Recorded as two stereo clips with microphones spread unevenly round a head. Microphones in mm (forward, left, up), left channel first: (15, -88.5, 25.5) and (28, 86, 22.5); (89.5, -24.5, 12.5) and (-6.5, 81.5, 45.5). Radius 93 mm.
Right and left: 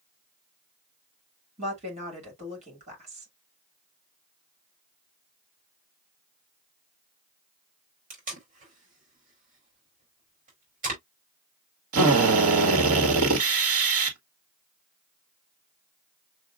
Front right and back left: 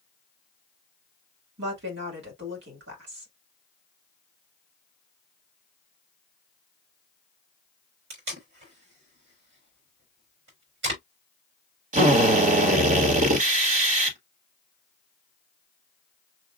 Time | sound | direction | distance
1.6 | a woman speaking | 145° left | 2.5 m
8.1 | tape being pulled | 140° left | 3 m
11.9 | a drill | 95° left | 1.7 m